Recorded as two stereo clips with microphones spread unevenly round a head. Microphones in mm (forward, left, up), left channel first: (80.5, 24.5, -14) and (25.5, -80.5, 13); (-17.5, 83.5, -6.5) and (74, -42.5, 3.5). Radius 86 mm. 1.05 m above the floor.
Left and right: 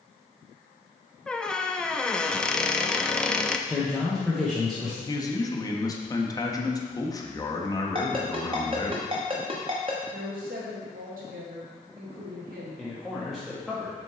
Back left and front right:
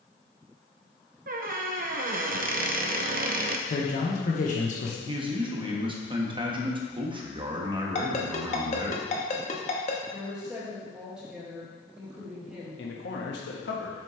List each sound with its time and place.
1.3 s a squeak: 25° right, 0.7 m
3.7 s a man speaking: 140° left, 1.1 m
5.1 s a man speaking: 5° left, 1.3 m
8.0 s a ringtone: straight behind, 0.9 m
10.1 s a woman speaking: 140° right, 1.6 m
12.8 s a man speaking: 150° left, 1.4 m